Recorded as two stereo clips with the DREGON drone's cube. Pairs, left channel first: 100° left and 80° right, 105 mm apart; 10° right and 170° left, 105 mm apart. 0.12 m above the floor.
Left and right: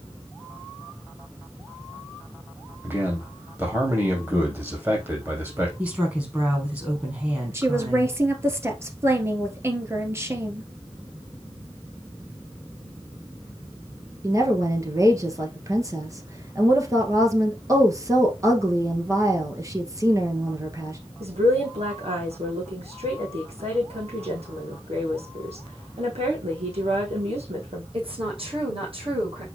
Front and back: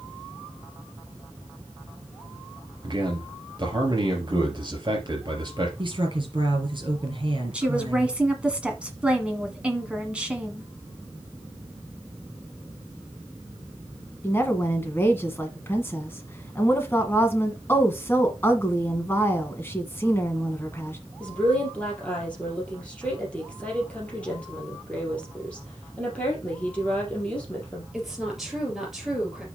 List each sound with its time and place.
2.8 s a man speaking: 145° right, 3.5 m
5.8 s a woman speaking: 155° right, 3.5 m
7.5 s a woman speaking: 120° right, 1.5 m
14.2 s a woman speaking: 60° right, 1.6 m
21.2 s a woman speaking: 90° right, 4 m
27.9 s a woman speaking: 105° right, 4 m